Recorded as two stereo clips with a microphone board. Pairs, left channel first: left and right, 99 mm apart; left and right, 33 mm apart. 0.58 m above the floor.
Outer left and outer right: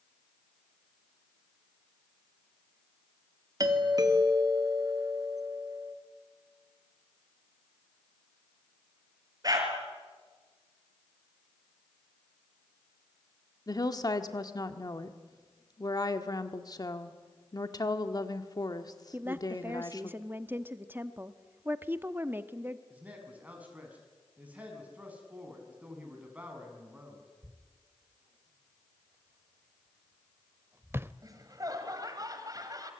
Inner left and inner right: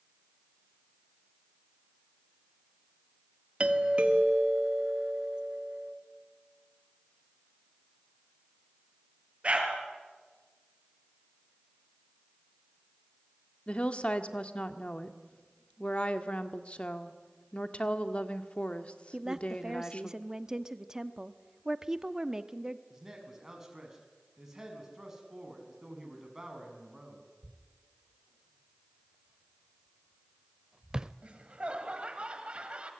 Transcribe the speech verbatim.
The hillsides must not know it, where I have rambled so, nor tell the loving forests He the left the day that I Pharisees shall. and went into the temple, where people were making their His neck was outstretched, and his head was thrust forward as though he were devouring the rose.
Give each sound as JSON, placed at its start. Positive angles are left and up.
{"t": 3.6, "sound": "a doorbell", "side_deg": -40, "distance_m": 2.0}
{"t": 9.4, "sound": "a dog barking", "side_deg": -40, "distance_m": 4.0}
{"t": 13.7, "sound": "a woman speaking", "side_deg": 40, "distance_m": 1.5}
{"t": 19.1, "sound": "a woman speaking", "side_deg": -20, "distance_m": 1.0}
{"t": 22.9, "sound": "a man speaking", "side_deg": -15, "distance_m": 6.5}
{"t": 27.4, "sound": "a thud", "side_deg": -25, "distance_m": 0.6}
{"t": 31.2, "sound": "laughter", "side_deg": -35, "distance_m": 3.0}